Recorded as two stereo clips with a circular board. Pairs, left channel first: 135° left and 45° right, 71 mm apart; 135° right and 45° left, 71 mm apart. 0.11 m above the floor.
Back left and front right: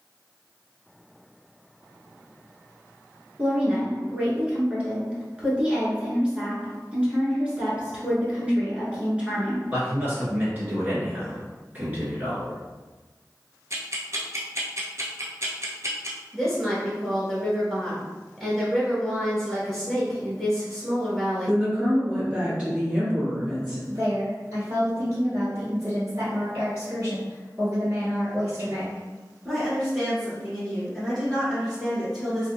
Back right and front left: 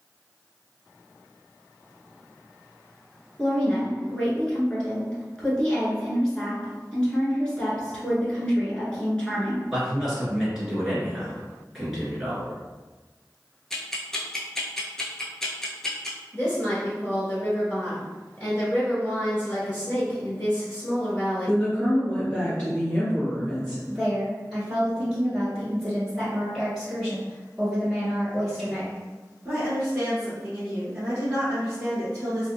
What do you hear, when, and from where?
3.4 s a woman speaking: 85° right, 1.1 m
9.7 s a man speaking: 35° right, 1.5 m
13.7 s ticking: 55° right, 0.6 m
16.3 s a woman speaking: 135° right, 1.1 m
21.5 s a woman speaking: 85° right, 1.5 m
23.9 s a woman speaking: 40° right, 1.5 m
29.4 s a woman speaking: 40° left, 1.5 m